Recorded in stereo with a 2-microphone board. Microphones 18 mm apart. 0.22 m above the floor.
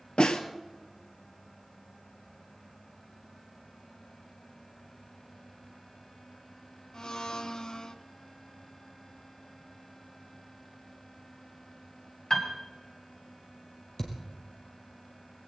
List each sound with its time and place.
0.2 s a snare drum: 80° left, 1.4 m
6.9 s a blender: 45° left (ahead or behind), 0.8 m
12.3 s a piano: 35° left (ahead or behind), 1.8 m
14.0 s a thud: 35° left (ahead or behind), 3.5 m